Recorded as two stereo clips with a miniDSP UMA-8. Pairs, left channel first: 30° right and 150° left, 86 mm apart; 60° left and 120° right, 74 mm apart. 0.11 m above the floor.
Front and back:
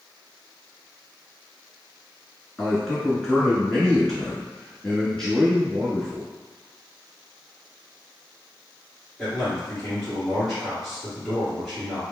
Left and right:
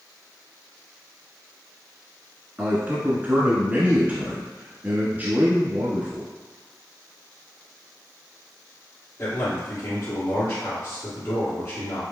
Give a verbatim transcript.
I took her turning many a time, and enjoyed it wonderful. At length he came to a large house, at the door of which he knocked.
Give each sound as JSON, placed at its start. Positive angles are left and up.
{"t": 2.6, "sound": "a man speaking", "azimuth_deg": -105, "distance_m": 1.2}
{"t": 9.2, "sound": "a man speaking", "azimuth_deg": 55, "distance_m": 1.8}